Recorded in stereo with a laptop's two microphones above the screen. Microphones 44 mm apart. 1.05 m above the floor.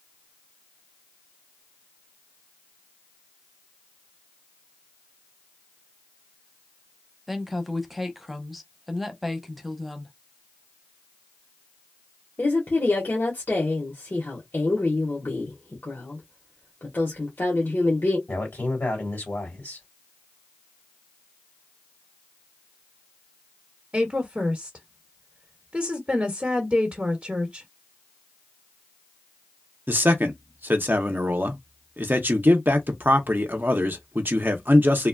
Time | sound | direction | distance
7.3 | a woman speaking | centre (ahead or behind) | 0.5 m
12.4 | a woman speaking | 50° left (ahead or behind) | 1.1 m
18.3 | a man speaking | 55° left (ahead or behind) | 2 m
23.9 | a woman speaking | 25° right (ahead or behind) | 1.2 m
29.9 | a man speaking | 45° right (ahead or behind) | 0.6 m